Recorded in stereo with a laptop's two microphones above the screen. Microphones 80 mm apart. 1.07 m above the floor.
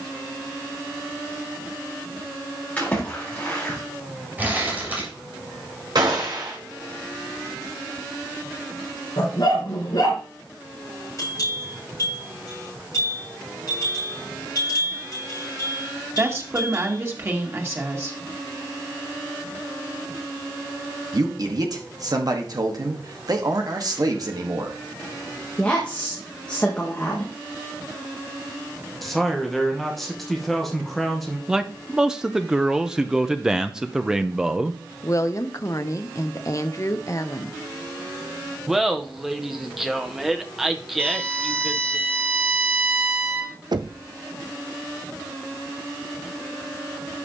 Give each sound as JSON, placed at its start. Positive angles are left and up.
{"t": 2.8, "sound": "a splash", "side_deg": 20, "distance_m": 3.5}
{"t": 4.4, "sound": "crumpling", "side_deg": -20, "distance_m": 3.0}
{"t": 6.0, "sound": "a gunshot", "side_deg": -70, "distance_m": 4.0}
{"t": 9.2, "sound": "a dog barking", "side_deg": 60, "distance_m": 3.5}
{"t": 11.2, "sound": "a bell", "side_deg": 45, "distance_m": 5.5}
{"t": 16.2, "sound": "a woman speaking", "side_deg": -35, "distance_m": 2.0}
{"t": 21.1, "sound": "a man speaking", "side_deg": -50, "distance_m": 1.2}
{"t": 25.6, "sound": "a woman speaking", "side_deg": 20, "distance_m": 1.4}
{"t": 29.0, "sound": "a man speaking", "side_deg": 0, "distance_m": 1.0}
{"t": 31.5, "sound": "a man speaking", "side_deg": -10, "distance_m": 0.6}
{"t": 35.0, "sound": "a woman speaking", "side_deg": 40, "distance_m": 0.6}
{"t": 38.7, "sound": "laughter", "side_deg": -5, "distance_m": 0.7}
{"t": 41.0, "sound": "a violin", "side_deg": -25, "distance_m": 1.4}
{"t": 43.7, "sound": "knocking", "side_deg": -65, "distance_m": 0.5}